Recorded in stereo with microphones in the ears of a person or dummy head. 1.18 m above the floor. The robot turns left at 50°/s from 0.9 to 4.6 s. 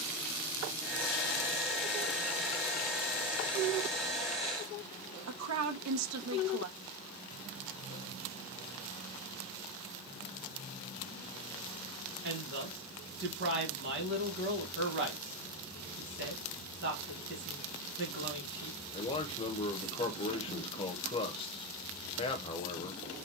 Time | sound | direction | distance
5.3 | a woman speaking | 80° right | 0.9 m
12.2 | a woman speaking | 55° right (ahead or behind) | 1.4 m
18.9 | a man speaking | 30° left (ahead or behind) | 0.8 m